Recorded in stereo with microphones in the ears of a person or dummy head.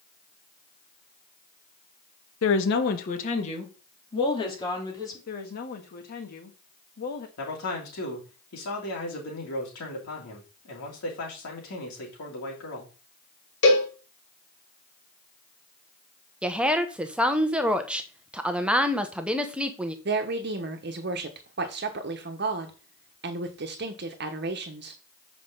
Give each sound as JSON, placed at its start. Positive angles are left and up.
{"t": 2.4, "sound": "a woman speaking", "side_deg": 70, "distance_m": 0.9}
{"t": 5.3, "sound": "a woman speaking", "side_deg": 50, "distance_m": 1.4}
{"t": 7.4, "sound": "a man speaking", "side_deg": 75, "distance_m": 3.0}
{"t": 13.6, "sound": "a cowbell", "side_deg": 70, "distance_m": 3.0}
{"t": 16.4, "sound": "a woman speaking", "side_deg": -10, "distance_m": 0.9}
{"t": 20.1, "sound": "a woman speaking", "side_deg": -55, "distance_m": 1.2}